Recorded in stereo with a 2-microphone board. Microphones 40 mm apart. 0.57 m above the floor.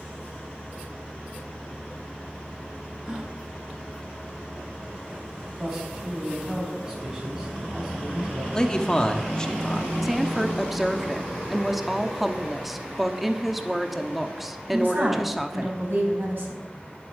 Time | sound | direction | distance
3.0 | a gasp | 20° right (ahead or behind) | 5.5 m
5.6 | a man speaking | 20° right (ahead or behind) | 5 m
8.5 | a man speaking | 20° left (ahead or behind) | 1.1 m
10.0 | a woman speaking | centre (ahead or behind) | 0.9 m
14.7 | a woman speaking | 55° right (ahead or behind) | 4 m